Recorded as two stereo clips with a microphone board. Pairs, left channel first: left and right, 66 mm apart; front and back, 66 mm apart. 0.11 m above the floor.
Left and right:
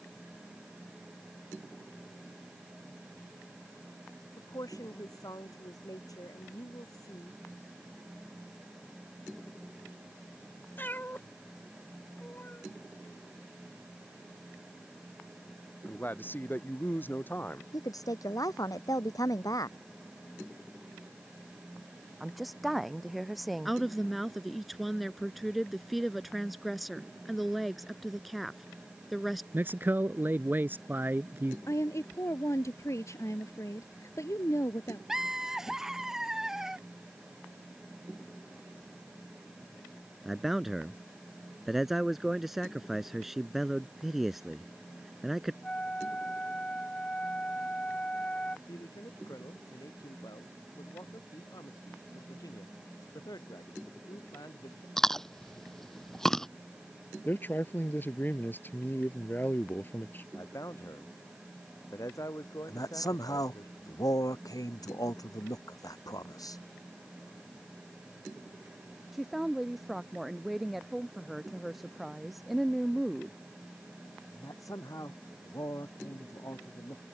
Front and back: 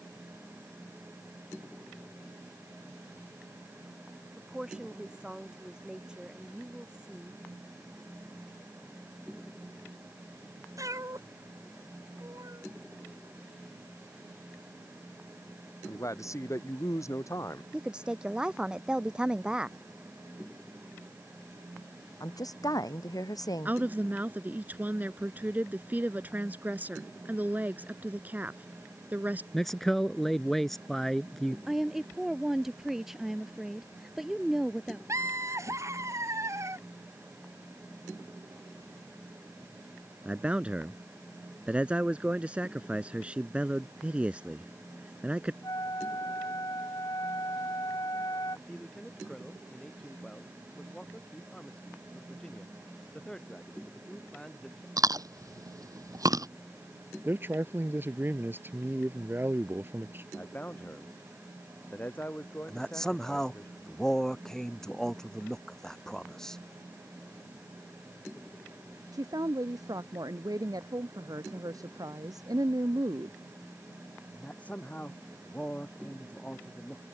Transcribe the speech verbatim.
Proportion his song to his nature, and you will see. I'm glad to see that you lose no time. You could stake your life on it. They'll be coming back. I'm just dying to hear her sing. Out of the mouth of each one there protruded the feet of a transgressor, and the legs up to the calf. The rest... Mexico laid waste by the... I am a poor one to preach, I am afraid. But you know what that... I bound her, but as I was going to sacrifice her, she bellowed piteously, and I could... The lieutenant colonel in eighteen twelve was Walker Keith Armistead of Virginia, the third graduate of the pre-planned British... Their trifling disagreement is to me even valuable from a... I bound her, but as I was going and to that somehow her, the war came to alter the look of that promise. She found Lady Throckmorton waiting at home for her, to her surprise, in a new mood. And that somehow the war came to alter the look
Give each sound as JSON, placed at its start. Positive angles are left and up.
{"t": 4.4, "sound": "a woman speaking", "azimuth_deg": 105}
{"t": 10.8, "sound": "a cat meowing", "azimuth_deg": 150}
{"t": 15.8, "sound": "a man speaking", "azimuth_deg": 30}
{"t": 17.7, "sound": "a woman speaking", "azimuth_deg": 105}
{"t": 22.2, "sound": "a woman speaking", "azimuth_deg": 0}
{"t": 23.6, "sound": "a woman speaking", "azimuth_deg": 180}
{"t": 29.5, "sound": "a man speaking", "azimuth_deg": -85}
{"t": 31.7, "sound": "a woman speaking", "azimuth_deg": 95}
{"t": 35.1, "sound": "laughter", "azimuth_deg": -170}
{"t": 40.2, "sound": "a man speaking", "azimuth_deg": -170}
{"t": 45.6, "sound": "a flute", "azimuth_deg": 15}
{"t": 48.7, "sound": "a man speaking", "azimuth_deg": 80}
{"t": 55.0, "sound": "chewing", "azimuth_deg": 175}
{"t": 57.2, "sound": "a man speaking", "azimuth_deg": 140}
{"t": 60.3, "sound": "a man speaking", "azimuth_deg": 60}
{"t": 62.7, "sound": "a man speaking", "azimuth_deg": 80}
{"t": 69.1, "sound": "a woman speaking", "azimuth_deg": -175}
{"t": 74.4, "sound": "a man speaking", "azimuth_deg": 65}